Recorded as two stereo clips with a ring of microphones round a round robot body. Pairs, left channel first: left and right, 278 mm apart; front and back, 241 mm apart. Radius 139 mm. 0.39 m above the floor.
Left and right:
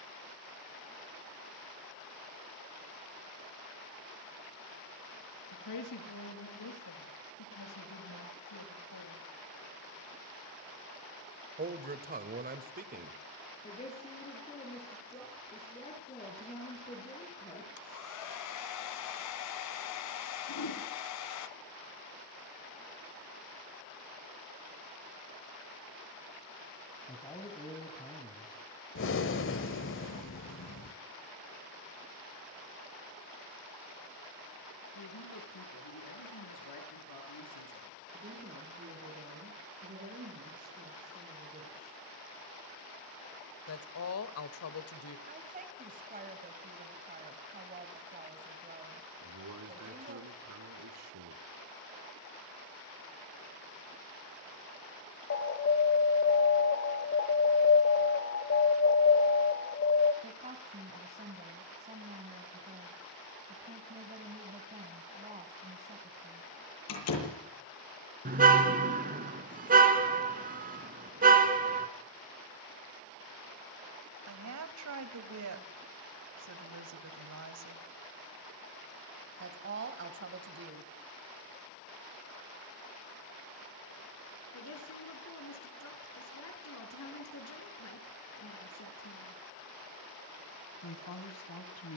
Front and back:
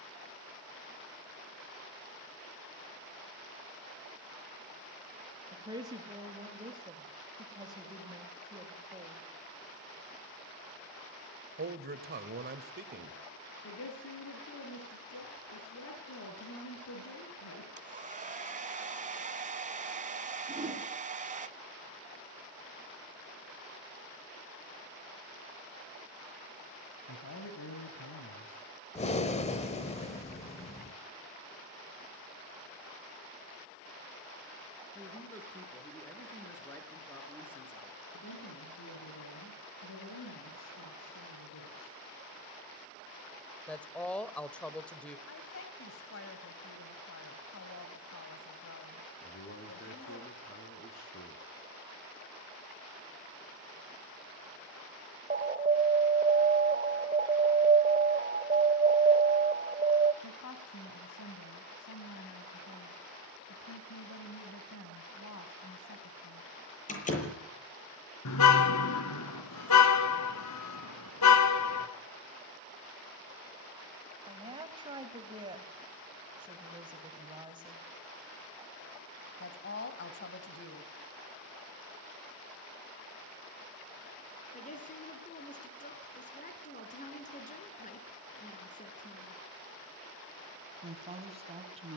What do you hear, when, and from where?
5.5 s a woman speaking: 110° left, 7.5 m
11.6 s a man speaking: 140° right, 2.0 m
13.6 s a woman speaking: 20° left, 7 m
17.8 s a hair dryer: 120° left, 1.1 m
20.5 s a whoosh: 110° left, 4.5 m
27.1 s a man speaking: 15° left, 3 m
28.9 s breathing: 55° left, 1.8 m
35.0 s a man speaking: 80° left, 7.5 m
38.1 s a woman speaking: 30° right, 7.5 m
43.7 s a woman speaking: 85° left, 1.7 m
45.3 s a woman speaking: 30° right, 2.5 m
49.2 s a man speaking: 60° right, 4 m
55.3 s an alarm: 130° left, 1.4 m
60.2 s a woman speaking: 25° right, 2.5 m
66.9 s a door slam: 55° left, 10 m
68.2 s a car horn: 30° right, 2.5 m
74.2 s a woman speaking: 110° right, 2.5 m
79.4 s a woman speaking: 45° right, 2.5 m
84.5 s a woman speaking: 55° left, 5 m
90.8 s a woman speaking: 115° left, 4 m